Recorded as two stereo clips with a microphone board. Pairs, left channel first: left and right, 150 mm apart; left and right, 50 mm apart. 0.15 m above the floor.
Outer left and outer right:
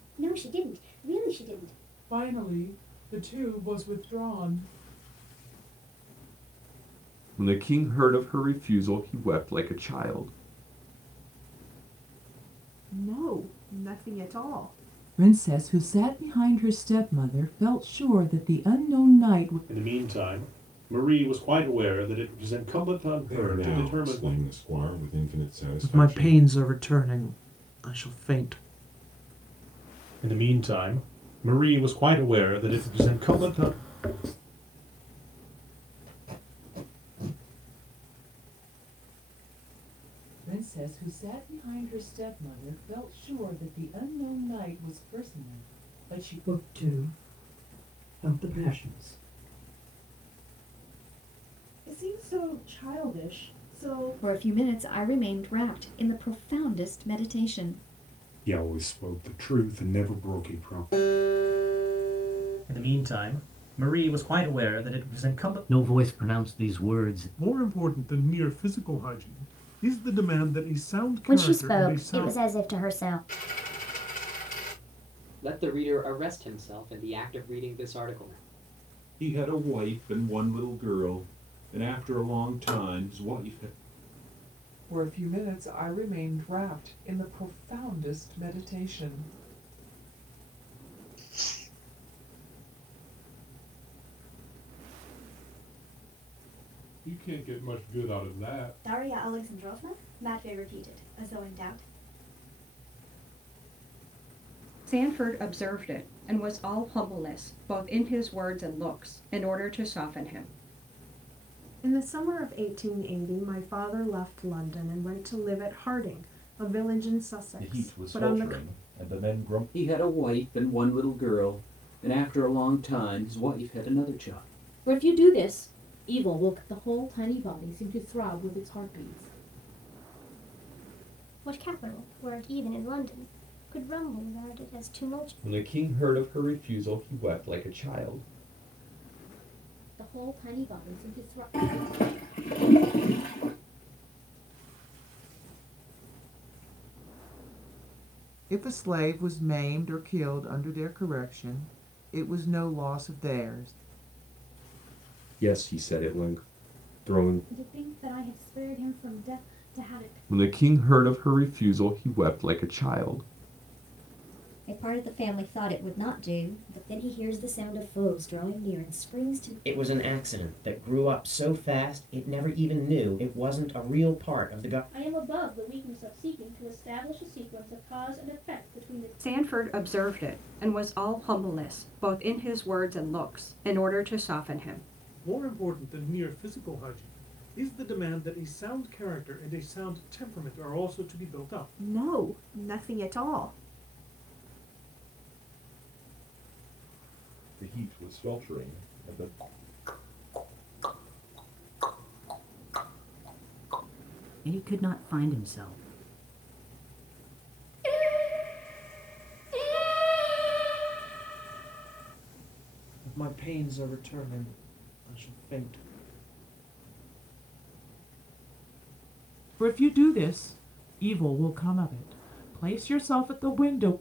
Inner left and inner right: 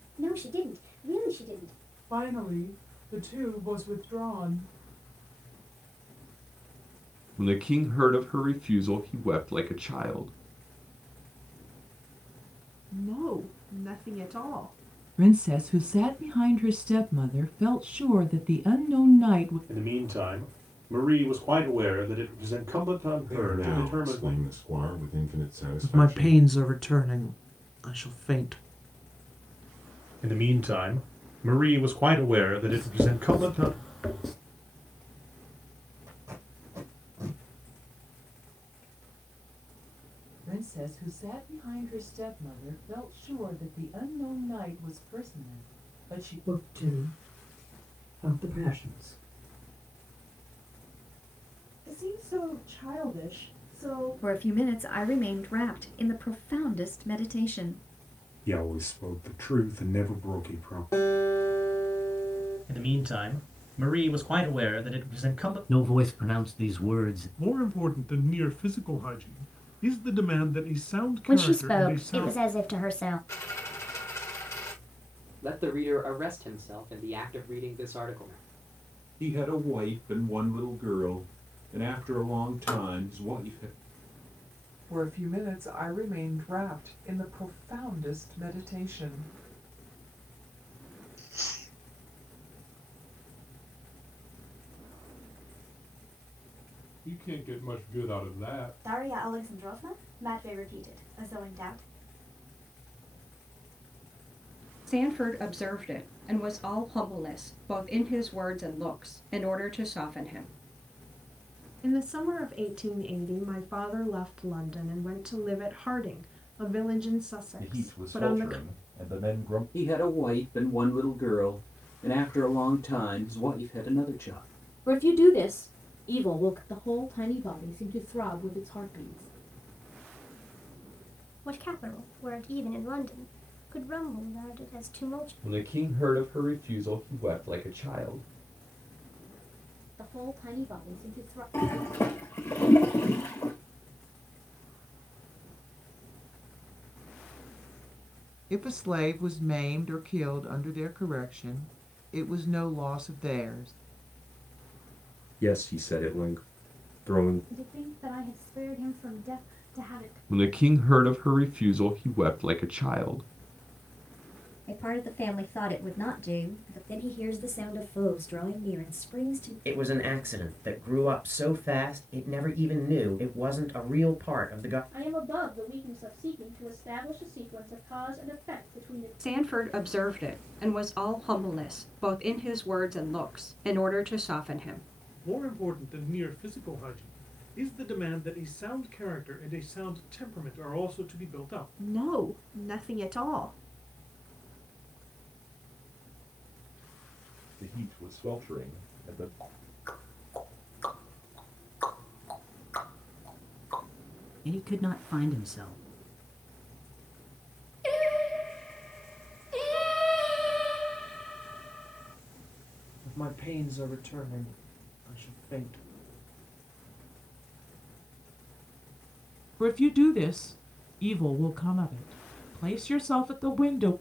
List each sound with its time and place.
0.2 s a woman speaking: 65° right (ahead or behind), 4.5 m
2.1 s a woman speaking: 75° right (ahead or behind), 5.5 m
7.4 s a man speaking: 15° right (ahead or behind), 1.6 m
12.9 s a woman speaking: 15° right (ahead or behind), 1.4 m
15.2 s a woman speaking: 25° right (ahead or behind), 1.3 m
19.7 s a man speaking: 65° right (ahead or behind), 4 m
23.3 s a man speaking: 75° right (ahead or behind), 5 m
25.8 s a woman speaking: 5° left (ahead or behind), 1.4 m
30.2 s a man speaking: 40° right (ahead or behind), 2.5 m
32.7 s writing: centre (ahead or behind), 2.5 m
36.1 s tape being pulled: 75° right (ahead or behind), 7 m
40.5 s a woman speaking: 80° right, 5.5 m
46.5 s a man speaking: 65° right (ahead or behind), 3.5 m
51.9 s a woman speaking: 70° right (ahead or behind), 4.5 m
54.2 s a woman speaking: 45° left (ahead or behind), 1.7 m
58.5 s a man speaking: 65° left (ahead or behind), 3.5 m
60.9 s a guitar: 70° left (ahead or behind), 3.5 m
62.7 s a man speaking: 20° right (ahead or behind), 1.9 m
65.7 s a man speaking: 5° left (ahead or behind), 1.2 m
67.4 s a man speaking: 20° left (ahead or behind), 1.4 m
71.3 s a woman speaking: 20° left (ahead or behind), 1.3 m
73.3 s a dropped coin: 65° left (ahead or behind), 3.5 m
75.4 s a man speaking: 50° right (ahead or behind), 4 m
79.2 s a man speaking: 55° right (ahead or behind), 3 m
82.7 s tapping: 45° left (ahead or behind), 3 m
84.9 s a woman speaking: 60° right (ahead or behind), 6.5 m
91.2 s chewing: 85° right, 6 m
97.0 s a man speaking: 55° left (ahead or behind), 3.5 m
98.8 s a woman speaking: 70° right (ahead or behind), 7 m
104.9 s a woman speaking: 5° right (ahead or behind), 2.5 m
111.8 s a woman speaking: 15° right (ahead or behind), 1.5 m
117.6 s a man speaking: 75° right (ahead or behind), 4 m
119.7 s a man speaking: 65° left (ahead or behind), 3.5 m
124.9 s a woman speaking: 70° left (ahead or behind), 4 m
126.7 s a woman speaking: 60° left (ahead or behind), 3 m
131.4 s a woman speaking: 40° left (ahead or behind), 1.6 m
135.4 s a man speaking: 70° right (ahead or behind), 4.5 m
140.0 s a woman speaking: 70° right (ahead or behind), 5.5 m
141.5 s a toilet flushing: 80° left, 4.5 m
148.5 s a woman speaking: 20° right (ahead or behind), 1.0 m
155.4 s a man speaking: 55° left (ahead or behind), 2.0 m
157.5 s a woman speaking: 60° right (ahead or behind), 7 m
160.3 s a man speaking: 25° right (ahead or behind), 1.0 m
164.7 s a woman speaking: 45° left (ahead or behind), 3 m
166.9 s a woman speaking: 50° left (ahead or behind), 3 m
169.7 s a man speaking: 50° right (ahead or behind), 2 m
174.9 s a woman speaking: 65° right (ahead or behind), 3 m
179.2 s a woman speaking: 10° right (ahead or behind), 1.5 m
185.2 s a man speaking: 20° left (ahead or behind), 2.5 m
191.8 s a woman speaking: 15° right (ahead or behind), 1.4 m
197.6 s a man speaking: 80° right, 5.5 m
199.4 s ticking: 40° left (ahead or behind), 2 m
204.4 s a man speaking: 10° right (ahead or behind), 1.4 m
207.8 s singing: 10° left (ahead or behind), 0.7 m
213.0 s a woman speaking: 65° left (ahead or behind), 3.5 m
219.6 s a woman speaking: 10° left (ahead or behind), 1.0 m